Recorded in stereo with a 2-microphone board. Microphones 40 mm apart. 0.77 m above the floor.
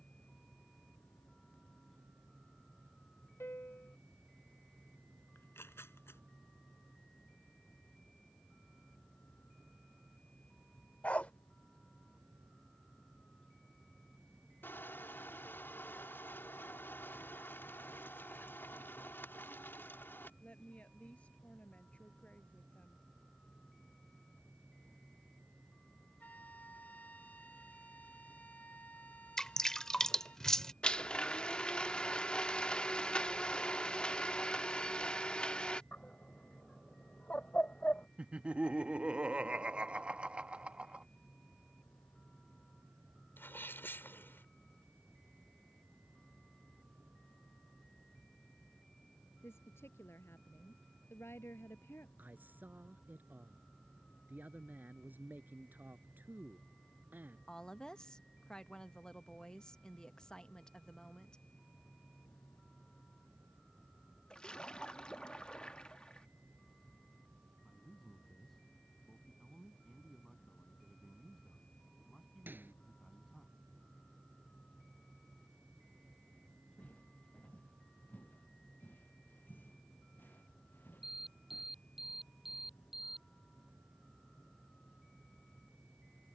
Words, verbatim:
Let me at least ornament your grave with them. This particular happening, the rider had apparently... I saw it all. The other man was making talk too, and... All of us? Cried one of the little boys in the excitement of the moment. By reason of this, both the element and the electrolyte that have been used on it must be renewed from time to time.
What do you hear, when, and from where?
3.4 s a piano: 80° left
5.3 s tearing paper: 80° left
11.0 s a dog barking: 35° left (ahead or behind)
14.6 s crushing: 65° left (ahead or behind)
20.4 s a woman speaking: 35° left (ahead or behind)
26.2 s a flute: 45° left (ahead or behind)
29.4 s dripping: 15° left (ahead or behind)
30.8 s a blender: 25° left (ahead or behind)
35.9 s a bird: 35° left (ahead or behind)
38.2 s laughter: 25° right (ahead or behind)
43.4 s a sneeze: 65° left (ahead or behind)
49.4 s a woman speaking: 85° left
52.2 s a man speaking: 50° right (ahead or behind)
57.5 s a woman speaking: 20° left (ahead or behind)
64.3 s a splash: 25° left (ahead or behind)
67.6 s a man speaking: 10° left (ahead or behind)
72.5 s a microwave: 55° right (ahead or behind)
76.8 s footsteps: 40° left (ahead or behind); by 81.6 s 60° left (ahead or behind)
81.0 s an alarm: 10° right (ahead or behind)